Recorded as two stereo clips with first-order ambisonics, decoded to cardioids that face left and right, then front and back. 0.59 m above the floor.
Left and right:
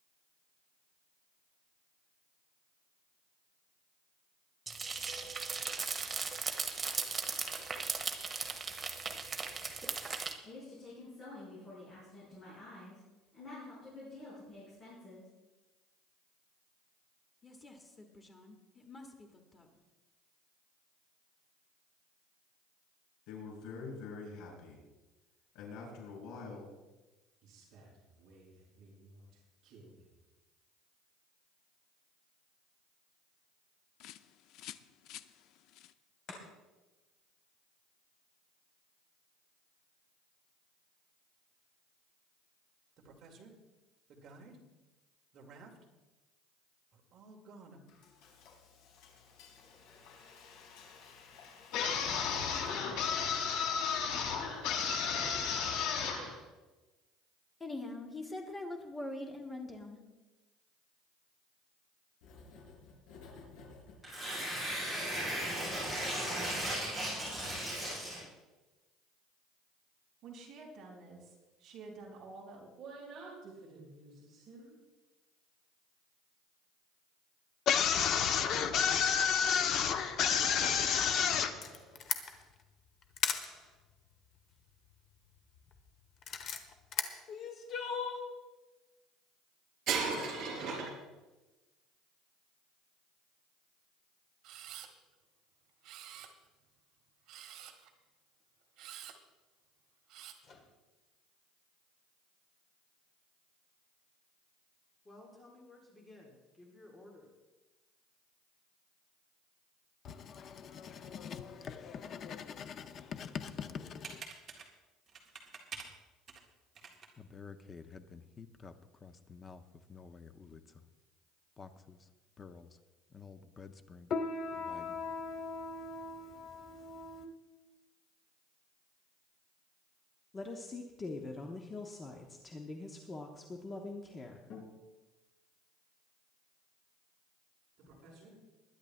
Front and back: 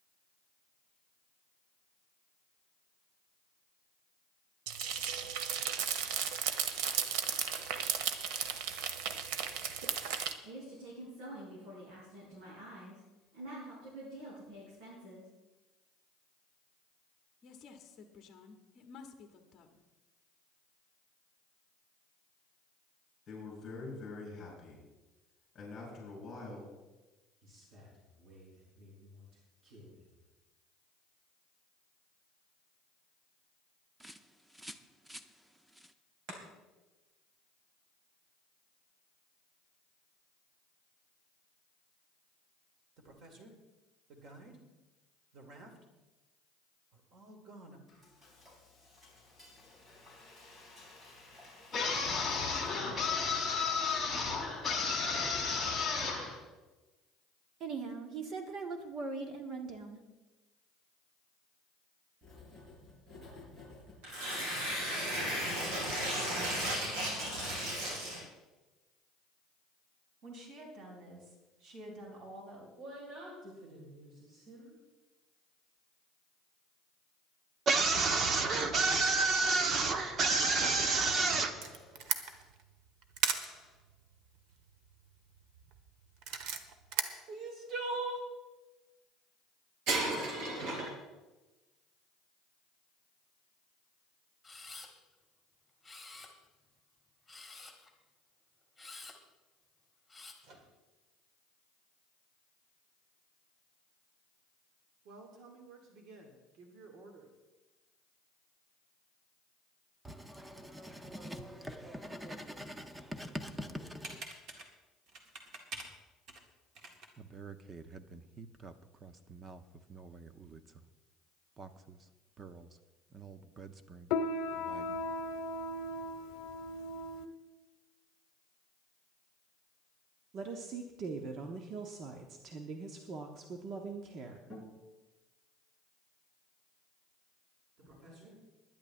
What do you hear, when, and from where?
4.7 s frying: 165° right, 0.9 m
10.4 s a woman speaking: 155° left, 6.5 m
17.4 s a woman speaking: 35° left, 1.3 m
23.3 s a man speaking: 70° left, 6 m
27.4 s a man speaking: 140° right, 6 m
34.0 s a bird: 100° left, 0.5 m
36.3 s chopping: 145° left, 3 m
43.0 s a man speaking: 140° right, 2 m
47.9 s frying: 105° left, 3.5 m
51.7 s a scream: 85° left, 4 m
57.6 s a woman speaking: 160° left, 1.5 m
62.2 s writing: 105° left, 4.5 m
64.0 s tearing paper: 175° left, 5.5 m
70.2 s a woman speaking: 145° right, 4.5 m
72.8 s a woman speaking: 150° right, 3 m
77.7 s a scream: 130° left, 0.9 m
81.6 s a camera shutter: 145° left, 1.0 m
87.3 s crying: 135° left, 1.6 m
89.9 s breaking glass: 145° right, 3.5 m
94.4 s a camera shutter: 85° right, 1.6 m
100.4 s a microwave: 145° left, 1.8 m
105.0 s a woman speaking: 165° left, 1.6 m
110.0 s writing: 105° left, 0.6 m
114.0 s typing on a keyboard: 150° right, 1.8 m
117.2 s a man speaking: 140° left, 0.6 m
124.1 s a piano: 35° left, 1.0 m
130.3 s a woman speaking: 155° left, 1.0 m
134.5 s a guitar: 120° left, 8.5 m
137.8 s a man speaking: 140° right, 8 m